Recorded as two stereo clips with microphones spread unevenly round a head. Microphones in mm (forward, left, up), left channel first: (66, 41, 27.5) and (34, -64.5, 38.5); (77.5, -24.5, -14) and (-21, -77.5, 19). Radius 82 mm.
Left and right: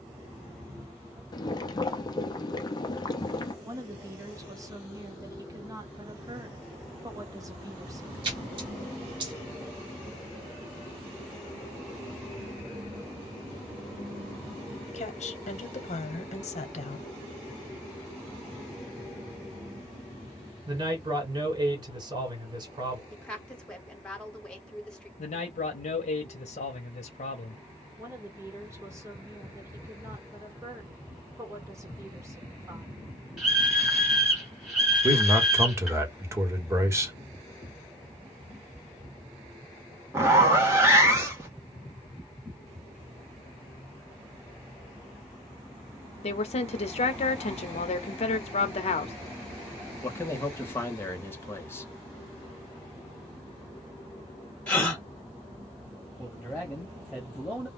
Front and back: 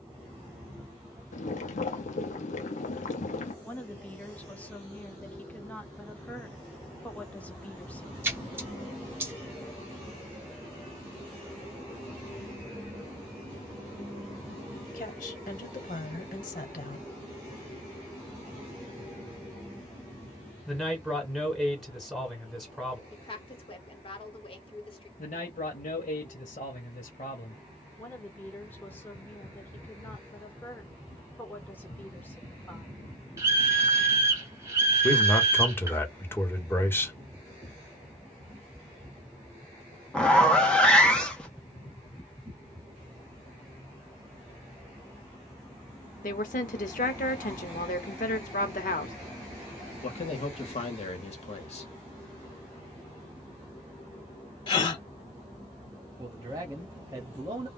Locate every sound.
1.3 s boiling: 20° left, 0.7 m
3.6 s a woman speaking: 50° right, 1.2 m
8.2 s a splash: 110° right, 0.9 m
14.9 s a woman speaking: 65° left, 1.1 m
20.7 s a man speaking: 70° right, 1.6 m
23.1 s a woman speaking: 10° right, 1.6 m
25.2 s a man speaking: 75° left, 0.8 m
28.0 s a woman speaking: 50° right, 1.5 m
33.4 s a scream: 170° left, 0.8 m
35.0 s a man speaking: 45° right, 1.5 m
40.1 s a zipper: 70° right, 1.3 m
46.2 s a woman speaking: 55° left, 0.9 m
50.0 s a man speaking: 5° left, 1.4 m
54.7 s a gasp: 5° right, 1.8 m
56.2 s a man speaking: 170° left, 0.7 m